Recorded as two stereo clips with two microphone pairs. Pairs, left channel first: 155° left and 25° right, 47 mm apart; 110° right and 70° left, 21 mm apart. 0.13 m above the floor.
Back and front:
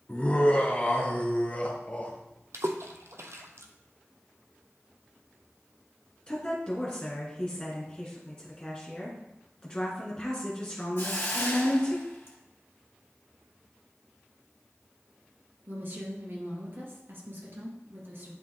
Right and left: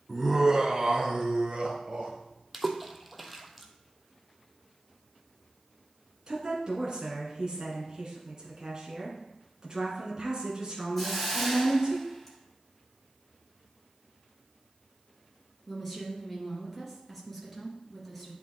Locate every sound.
0.1 s laughter: 120° left, 1.2 m; by 2.4 s 100° left, 2 m
2.5 s a splash: 15° right, 0.9 m
6.3 s a woman speaking: 105° left, 1.8 m
11.0 s a hiss: 175° left, 2.5 m
15.7 s a woman speaking: 20° right, 2.5 m